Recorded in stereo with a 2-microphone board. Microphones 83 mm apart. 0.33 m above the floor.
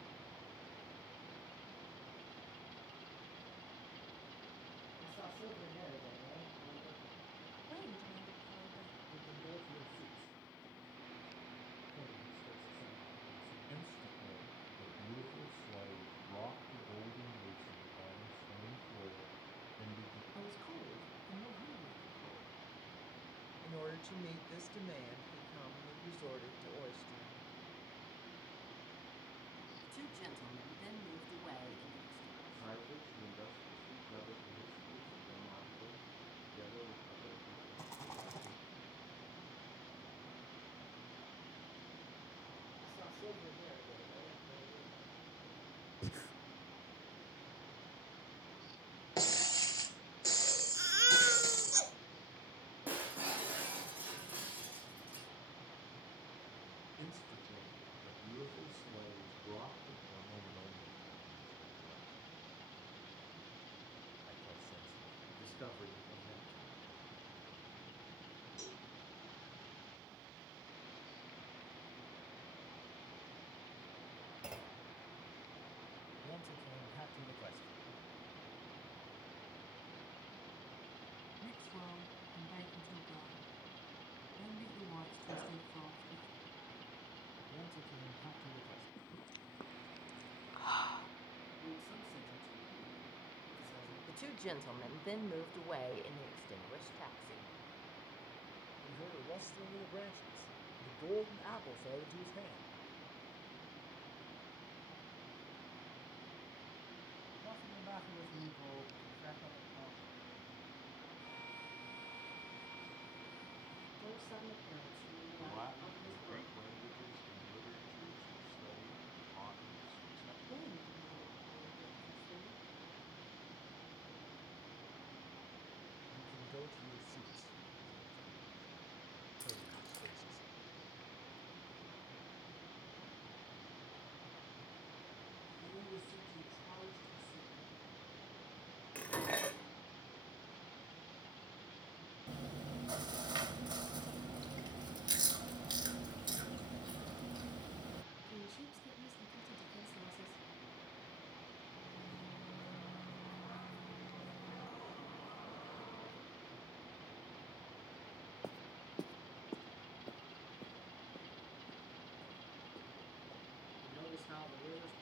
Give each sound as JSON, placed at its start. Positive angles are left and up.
{"t": 5.0, "sound": "a man speaking", "side_deg": 5, "distance_m": 6.0}
{"t": 7.7, "sound": "a woman speaking", "side_deg": 10, "distance_m": 1.8}
{"t": 9.1, "sound": "a man speaking", "side_deg": 45, "distance_m": 7.5}
{"t": 13.7, "sound": "a man speaking", "side_deg": 25, "distance_m": 1.9}
{"t": 20.3, "sound": "a woman speaking", "side_deg": 0, "distance_m": 3.5}
{"t": 23.6, "sound": "a woman speaking", "side_deg": 10, "distance_m": 1.0}
{"t": 29.8, "sound": "a woman speaking", "side_deg": 0, "distance_m": 3.0}
{"t": 32.5, "sound": "a man speaking", "side_deg": 0, "distance_m": 4.0}
{"t": 37.8, "sound": "a rattle", "side_deg": 35, "distance_m": 1.9}
{"t": 42.8, "sound": "a man speaking", "side_deg": -50, "distance_m": 6.5}
{"t": 46.0, "sound": "breathing", "side_deg": 35, "distance_m": 0.6}
{"t": 49.2, "sound": "breaking glass", "side_deg": 50, "distance_m": 2.5}
{"t": 50.7, "sound": "a baby crying", "side_deg": -40, "distance_m": 1.2}
{"t": 52.9, "sound": "breaking glass", "side_deg": -25, "distance_m": 6.0}
{"t": 57.0, "sound": "a man speaking", "side_deg": -45, "distance_m": 4.5}
{"t": 60.1, "sound": "a man speaking", "side_deg": -10, "distance_m": 1.2}
{"t": 65.3, "sound": "a man speaking", "side_deg": 15, "distance_m": 4.0}
{"t": 68.6, "sound": "a cowbell", "side_deg": 40, "distance_m": 8.5}
{"t": 74.4, "sound": "a clunk", "side_deg": -10, "distance_m": 0.6}
{"t": 76.2, "sound": "a man speaking", "side_deg": 35, "distance_m": 1.4}
{"t": 81.4, "sound": "a woman speaking", "side_deg": 20, "distance_m": 3.0}
{"t": 85.3, "sound": "an explosion", "side_deg": 35, "distance_m": 8.5}
{"t": 87.5, "sound": "a man speaking", "side_deg": 35, "distance_m": 2.0}
{"t": 89.0, "sound": "a pop", "side_deg": 75, "distance_m": 0.5}
{"t": 91.6, "sound": "a man speaking", "side_deg": -5, "distance_m": 3.0}
{"t": 94.1, "sound": "a woman speaking", "side_deg": 15, "distance_m": 1.0}
{"t": 98.8, "sound": "a man speaking", "side_deg": 25, "distance_m": 1.0}
{"t": 107.4, "sound": "a man speaking", "side_deg": -30, "distance_m": 2.5}
{"t": 111.2, "sound": "a violin", "side_deg": 25, "distance_m": 1.7}
{"t": 114.0, "sound": "a woman speaking", "side_deg": 0, "distance_m": 9.5}
{"t": 115.4, "sound": "a man speaking", "side_deg": -10, "distance_m": 2.0}
{"t": 120.4, "sound": "a woman speaking", "side_deg": -25, "distance_m": 7.5}
{"t": 126.1, "sound": "a man speaking", "side_deg": 0, "distance_m": 1.2}
{"t": 129.4, "sound": "a splash", "side_deg": 50, "distance_m": 4.0}
{"t": 135.5, "sound": "a woman speaking", "side_deg": 40, "distance_m": 8.0}
{"t": 138.9, "sound": "dishes clattering", "side_deg": 20, "distance_m": 0.5}
{"t": 142.3, "sound": "chewing", "side_deg": -60, "distance_m": 0.5}
{"t": 148.3, "sound": "a woman speaking", "side_deg": -5, "distance_m": 4.5}
{"t": 151.8, "sound": "a microwave", "side_deg": 45, "distance_m": 1.8}
{"t": 158.4, "sound": "footsteps", "side_deg": 35, "distance_m": 0.6}
{"t": 163.8, "sound": "a man speaking", "side_deg": 0, "distance_m": 5.0}